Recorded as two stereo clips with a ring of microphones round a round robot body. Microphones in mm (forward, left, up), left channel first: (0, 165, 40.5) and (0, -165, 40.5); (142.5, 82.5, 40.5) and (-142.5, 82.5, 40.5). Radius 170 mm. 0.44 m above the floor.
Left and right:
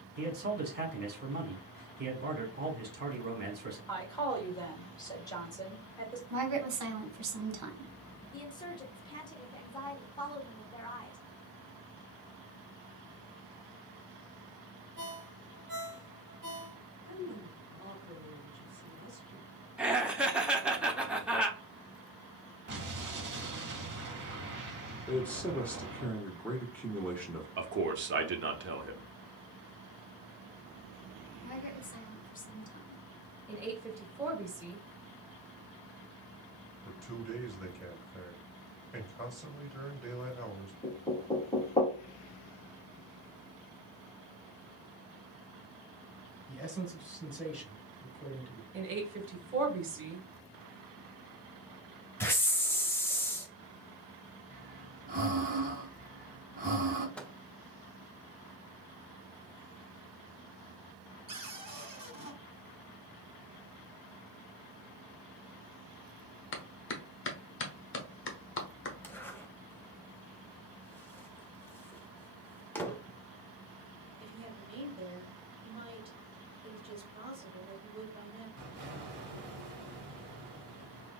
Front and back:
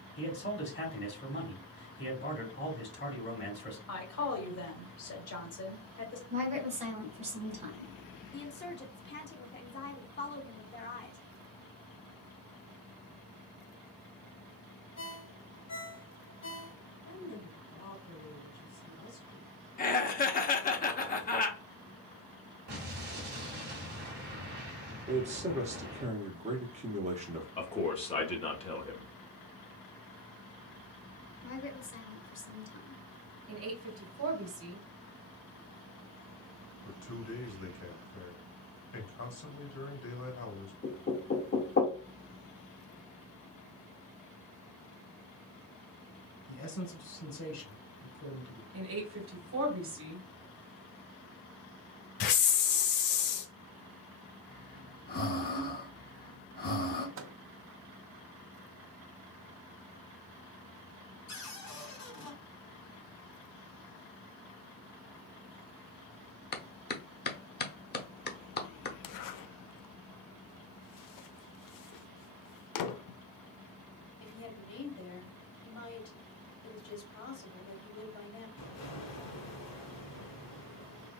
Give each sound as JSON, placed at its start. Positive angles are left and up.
{"t": 0.2, "sound": "a man speaking", "azimuth_deg": -40, "distance_m": 1.9}
{"t": 3.9, "sound": "a woman speaking", "azimuth_deg": 15, "distance_m": 1.7}
{"t": 6.3, "sound": "a woman speaking", "azimuth_deg": -115, "distance_m": 1.2}
{"t": 8.3, "sound": "a woman speaking", "azimuth_deg": 20, "distance_m": 1.1}
{"t": 15.0, "sound": "a ringtone", "azimuth_deg": -30, "distance_m": 1.7}
{"t": 17.1, "sound": "a woman speaking", "azimuth_deg": -20, "distance_m": 2.5}
{"t": 19.8, "sound": "laughter", "azimuth_deg": -5, "distance_m": 0.8}
{"t": 22.7, "sound": "an explosion", "azimuth_deg": -135, "distance_m": 1.5}
{"t": 25.1, "sound": "a man speaking", "azimuth_deg": 170, "distance_m": 0.8}
{"t": 27.6, "sound": "a man speaking", "azimuth_deg": -60, "distance_m": 0.8}
{"t": 31.4, "sound": "a woman speaking", "azimuth_deg": 30, "distance_m": 1.2}
{"t": 33.5, "sound": "a woman speaking", "azimuth_deg": -170, "distance_m": 1.5}
{"t": 36.9, "sound": "a man speaking", "azimuth_deg": 0, "distance_m": 2.5}
{"t": 40.8, "sound": "knocking", "azimuth_deg": 20, "distance_m": 1.2}
{"t": 46.5, "sound": "a man speaking", "azimuth_deg": -5, "distance_m": 2.5}
{"t": 48.7, "sound": "a woman speaking", "azimuth_deg": -140, "distance_m": 1.5}
{"t": 52.2, "sound": "a hiss", "azimuth_deg": 5, "distance_m": 0.8}
{"t": 54.5, "sound": "breathing", "azimuth_deg": -40, "distance_m": 1.1}
{"t": 57.2, "sound": "a microwave", "azimuth_deg": 175, "distance_m": 0.7}
{"t": 61.3, "sound": "a cupboard door", "azimuth_deg": -20, "distance_m": 2.5}
{"t": 66.5, "sound": "a clap", "azimuth_deg": 45, "distance_m": 0.8}
{"t": 69.0, "sound": "a zipper", "azimuth_deg": 5, "distance_m": 0.5}
{"t": 74.2, "sound": "a woman speaking", "azimuth_deg": -20, "distance_m": 2.5}
{"t": 78.6, "sound": "an explosion", "azimuth_deg": -30, "distance_m": 1.5}